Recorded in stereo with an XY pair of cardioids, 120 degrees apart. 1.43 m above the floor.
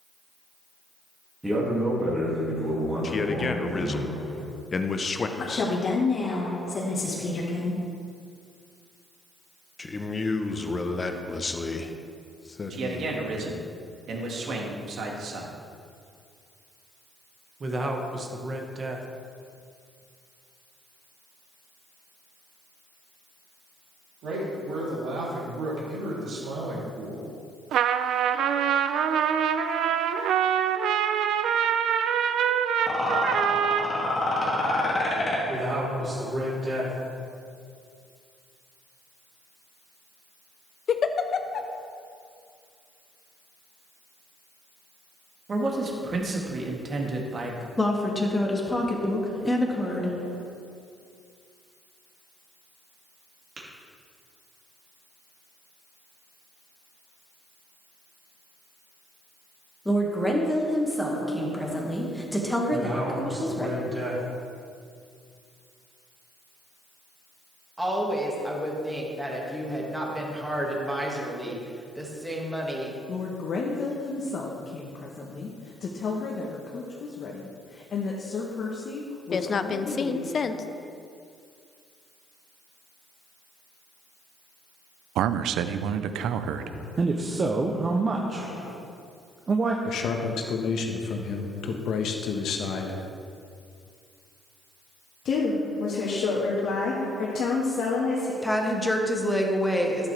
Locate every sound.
1.4 s a man speaking: 10° right, 2.5 m
3.0 s a man speaking: 30° left, 0.7 m
5.4 s a woman speaking: 40° left, 1.6 m
9.8 s a man speaking: 25° left, 0.9 m
12.7 s a man speaking: 55° right, 1.8 m
17.6 s a man speaking: 30° right, 1.4 m
24.2 s a man speaking: 65° right, 3.5 m
27.7 s a trumpet: 65° right, 0.5 m
32.9 s a rattle: 25° left, 2.5 m
35.5 s a man speaking: 20° right, 3 m
40.9 s a giggle: 40° left, 0.6 m
45.5 s a man speaking: 35° right, 1.7 m
47.8 s a woman speaking: 10° left, 1.7 m
53.6 s tapping: 30° right, 2.5 m
59.9 s a woman speaking: straight ahead, 1.9 m
62.7 s a man speaking: 30° right, 3.5 m
67.8 s a woman speaking: 10° right, 2.0 m
73.1 s a woman speaking: 45° left, 1.1 m
79.3 s a woman speaking: 35° left, 0.6 m
85.2 s a man speaking: 70° right, 0.6 m
87.0 s a man speaking: 30° right, 0.7 m
89.8 s a man speaking: 60° left, 1.1 m
95.2 s a woman speaking: 55° left, 1.7 m
98.4 s a woman speaking: 10° left, 1.3 m